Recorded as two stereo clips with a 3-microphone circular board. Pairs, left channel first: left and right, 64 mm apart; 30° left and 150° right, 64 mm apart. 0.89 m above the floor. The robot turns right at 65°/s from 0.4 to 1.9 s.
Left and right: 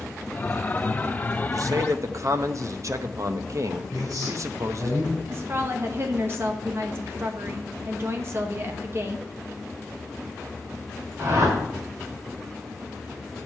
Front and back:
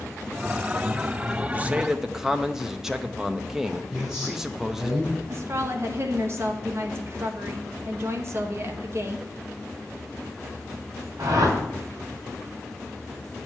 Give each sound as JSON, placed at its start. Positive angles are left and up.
{"t": 1.5, "sound": "a man speaking", "azimuth_deg": -95, "distance_m": 0.6}
{"t": 3.9, "sound": "a man speaking", "azimuth_deg": -70, "distance_m": 5.0}
{"t": 5.3, "sound": "a woman speaking", "azimuth_deg": -125, "distance_m": 1.0}
{"t": 11.2, "sound": "a whoosh", "azimuth_deg": -125, "distance_m": 3.0}